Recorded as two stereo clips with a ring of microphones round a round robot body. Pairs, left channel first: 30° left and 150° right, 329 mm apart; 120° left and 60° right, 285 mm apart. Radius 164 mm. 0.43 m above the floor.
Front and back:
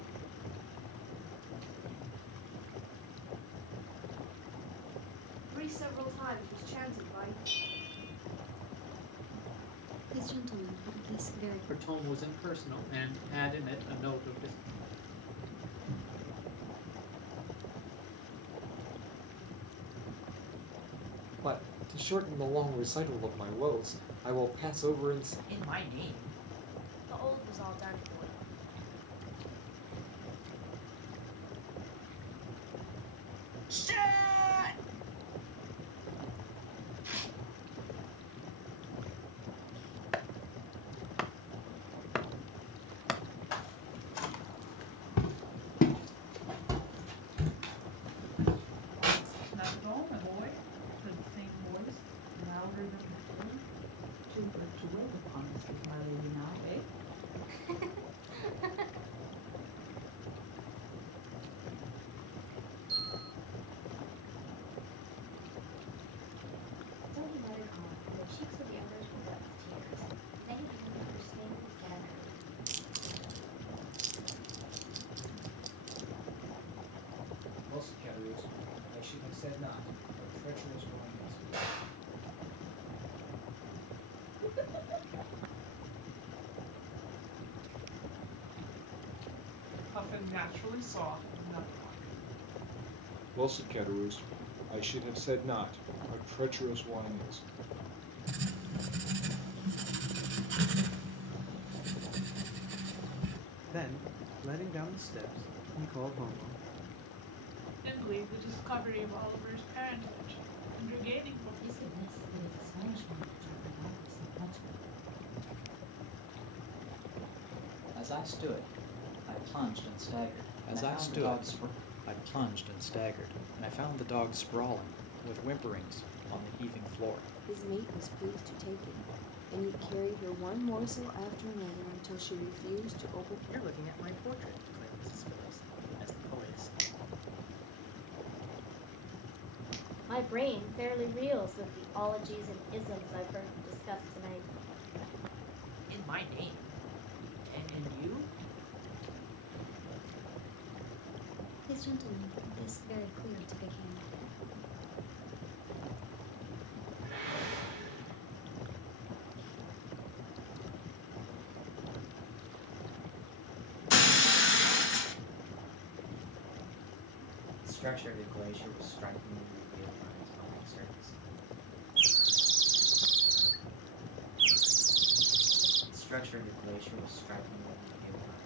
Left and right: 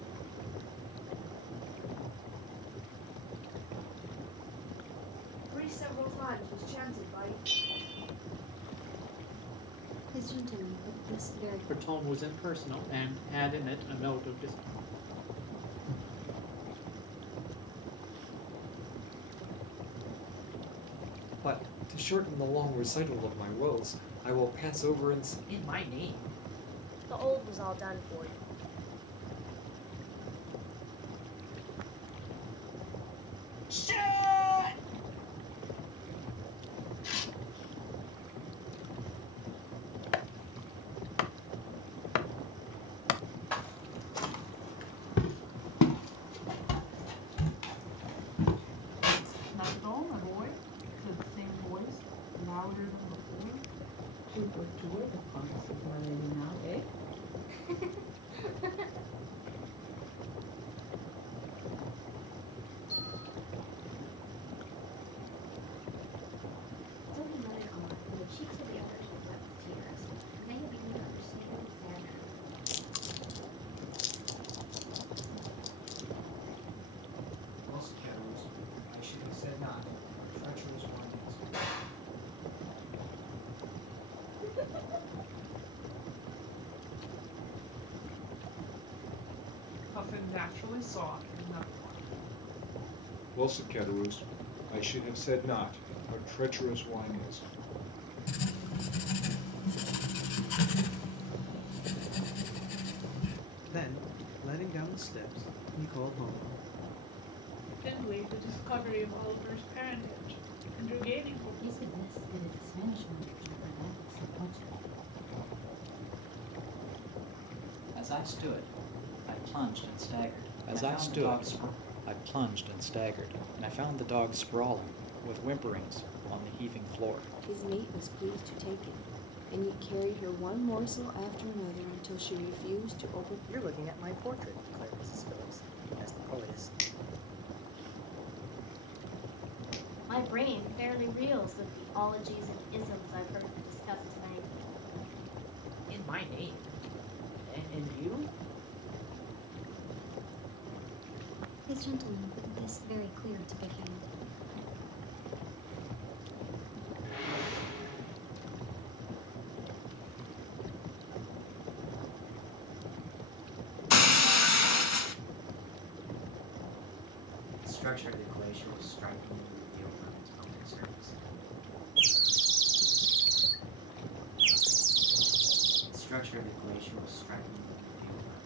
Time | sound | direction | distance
5.5 | a woman speaking | 170° left | 2 m
7.5 | a bell | 70° right | 3 m
10.1 | a woman speaking | 130° right | 1.3 m
11.7 | a man speaking | 70° left | 1.6 m
14.7 | a thud | 165° right | 6 m
21.4 | a man speaking | 145° left | 1.5 m
25.5 | a man speaking | 155° right | 4 m
27.1 | a woman speaking | 25° left | 1.4 m
33.7 | a shout | straight behind | 1.5 m
37.0 | tearing paper | 125° left | 1.3 m
40.1 | chopping | 120° left | 0.8 m
43.5 | footsteps | 35° left | 2.5 m
49.5 | a woman speaking | 155° left | 3 m
54.3 | a woman speaking | 165° right | 1.4 m
57.5 | laughter | 130° right | 1.8 m
62.9 | a bell | 145° right | 6.5 m
67.1 | a woman speaking | 145° right | 5 m
72.7 | chewing | 150° left | 0.5 m
77.7 | a man speaking | 85° right | 3 m
81.5 | a gunshot | 155° right | 6 m
84.4 | a giggle | 145° right | 5.5 m
89.9 | a woman speaking | 160° right | 3 m
93.3 | a man speaking | 155° left | 1.2 m
98.3 | writing | 150° left | 0.6 m
103.7 | a man speaking | 130° left | 0.9 m
107.8 | a woman speaking | straight behind | 2.5 m
111.6 | a woman speaking | 150° right | 4 m
118.0 | a man speaking | 70° right | 3.5 m
120.7 | a man speaking | 15° right | 0.9 m
127.5 | a woman speaking | 85° left | 0.7 m
133.5 | a man speaking | 10° left | 1.1 m
136.8 | a finger snap | 160° left | 2.5 m
140.1 | a woman speaking | 125° left | 1.2 m
145.9 | a man speaking | 155° right | 1.7 m
151.7 | a woman speaking | 25° right | 1.6 m
157.0 | a whoosh | 165° right | 6 m
163.9 | breaking glass | 85° left | 0.9 m
167.7 | a man speaking | 70° right | 2.5 m
172.0 | a bird | 95° right | 0.6 m
175.9 | a man speaking | 110° right | 3.5 m